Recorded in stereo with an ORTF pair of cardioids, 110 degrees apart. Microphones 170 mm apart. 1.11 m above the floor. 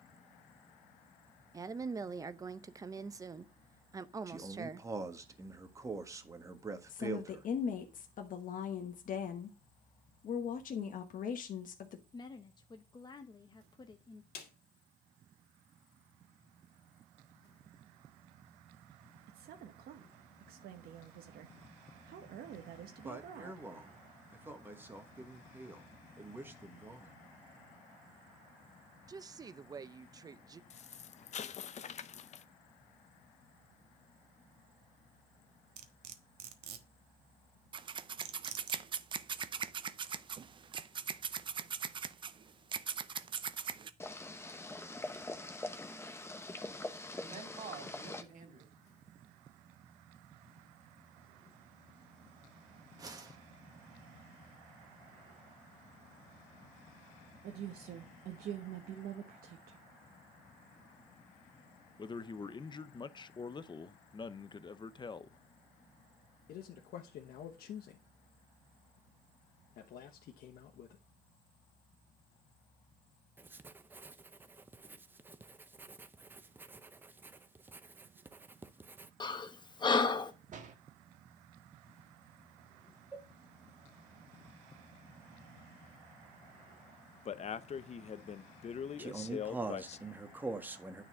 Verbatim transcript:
Adam and Millie are going to come in soon. I'm almost sure. She only paused in her course when her breath failed her. Some of the inmates of the Lion's Den were watching the operations of the... Metternich would gladly have put it in... It's seven o'clock, exclaimed the young visitor. How early that is to be abroad. But ere long, I felt myself getting pale and wished them gone. Just see the way you treat... J Adieu, sir. Adieu, my beloved protector. Whether he were injured much or little, none could ever tell. It isn't a question now of choosing. At last he came out with it. But after he had been bitterly she assailed only paused by... in her course when her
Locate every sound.
1.5 s a woman speaking: 20° right, 0.7 m
4.3 s a man speaking: 20° right, 1.5 m
6.9 s a woman speaking: 50° left, 1.3 m
12.1 s a woman speaking: 25° left, 0.8 m
14.3 s a snare drum: 65° left, 2 m
19.3 s a woman speaking: 65° right, 1.0 m
23.0 s a man speaking: 15° right, 1.5 m
29.1 s a woman speaking: 20° right, 0.6 m
30.7 s an explosion: 40° left, 0.6 m
35.8 s cutlery clinking: 70° right, 1.3 m
37.7 s scissors: 30° right, 0.6 m
44.0 s boiling: 15° left, 1.0 m
47.2 s a man speaking: 50° right, 2.5 m
53.0 s a whoosh: 20° right, 1.5 m
57.4 s a woman speaking: 60° right, 1.1 m
62.0 s a man speaking: 25° left, 0.7 m
66.5 s a man speaking: 65° left, 1.2 m
73.4 s writing: 10° right, 0.7 m
79.2 s breathing: 25° left, 0.9 m
80.5 s a door slam: 50° right, 1.4 m
83.1 s a cowbell: 10° right, 1.5 m
87.2 s a man speaking: 40° left, 0.7 m
89.0 s a man speaking: 10° right, 1.3 m